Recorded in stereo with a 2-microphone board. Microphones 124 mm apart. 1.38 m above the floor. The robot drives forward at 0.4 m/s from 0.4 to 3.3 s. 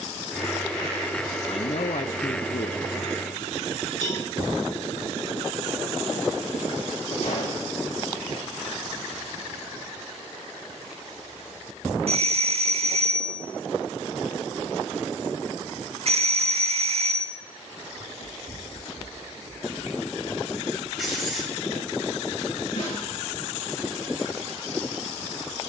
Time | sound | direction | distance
1.5 | a man speaking | 50° left (ahead or behind) | 0.6 m
4.0 | a cowbell | 80° left | 4.5 m
7.2 | a gunshot | 85° left | 6.5 m
12.1 | a doorbell | 55° right (ahead or behind) | 0.7 m
18.0 | running footsteps | 65° left (ahead or behind) | 3 m
21.0 | writing | 5° right (ahead or behind) | 4 m
22.8 | a snare drum | 80° left | 6 m